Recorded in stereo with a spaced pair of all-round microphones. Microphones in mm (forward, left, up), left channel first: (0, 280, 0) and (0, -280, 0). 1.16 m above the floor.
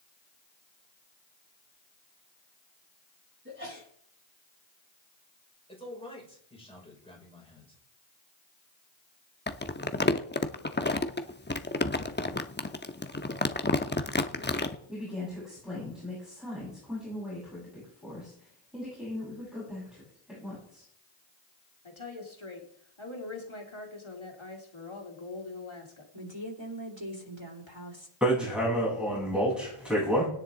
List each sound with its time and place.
3.5 s a sneeze: 20° right (ahead or behind), 8 m
5.7 s a man speaking: 10° left (ahead or behind), 5.5 m
9.5 s crumpling: 20° left (ahead or behind), 0.8 m
14.9 s a woman speaking: centre (ahead or behind), 9 m
21.9 s a woman speaking: 55° left (ahead or behind), 3 m
26.1 s a woman speaking: 50° right (ahead or behind), 4 m
28.2 s hammering: centre (ahead or behind), 8 m